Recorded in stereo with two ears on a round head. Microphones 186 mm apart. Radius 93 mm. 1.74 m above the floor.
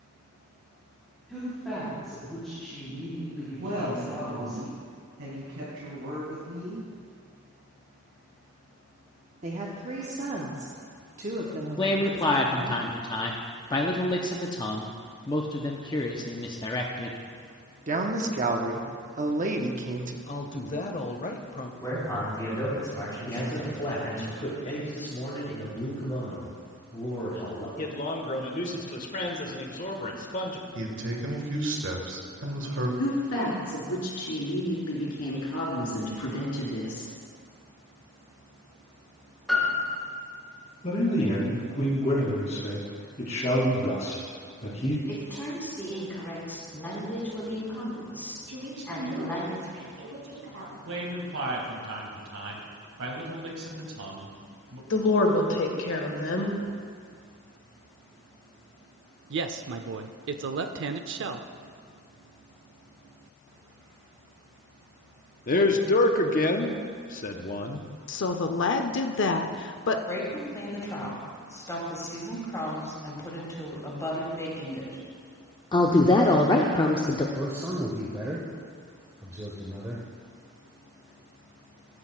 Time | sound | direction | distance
1.3 | a woman speaking | 5° left (ahead or behind) | 3.5 m
3.6 | a woman speaking | 75° right (ahead or behind) | 2.5 m
9.4 | a woman speaking | 35° right (ahead or behind) | 0.9 m
11.8 | a man speaking | 20° left (ahead or behind) | 0.7 m
17.9 | a man speaking | 40° right (ahead or behind) | 0.9 m
20.3 | a woman speaking | 35° left (ahead or behind) | 0.9 m
21.8 | a man speaking | 15° left (ahead or behind) | 3.5 m
23.2 | a man speaking | 30° left (ahead or behind) | 2 m
27.8 | a man speaking | 40° left (ahead or behind) | 1.3 m
30.8 | a man speaking | 60° right (ahead or behind) | 1.6 m
33.0 | a woman speaking | 90° left | 3.5 m
39.5 | a piano | centre (ahead or behind) | 2.5 m
40.8 | a man speaking | 35° left (ahead or behind) | 3 m
45.1 | a woman speaking | 10° left (ahead or behind) | 3.5 m
48.5 | a woman speaking | 65° right (ahead or behind) | 3 m
50.9 | a man speaking | 75° right (ahead or behind) | 2.0 m
54.9 | a woman speaking | 65° left (ahead or behind) | 1.5 m
59.3 | a man speaking | 65° right (ahead or behind) | 0.5 m
65.5 | a man speaking | 40° left (ahead or behind) | 0.8 m
68.1 | a woman speaking | 60° left (ahead or behind) | 0.5 m
70.1 | a woman speaking | 15° left (ahead or behind) | 2.5 m
75.7 | a woman speaking | 20° left (ahead or behind) | 0.5 m
77.3 | a man speaking | 15° right (ahead or behind) | 0.8 m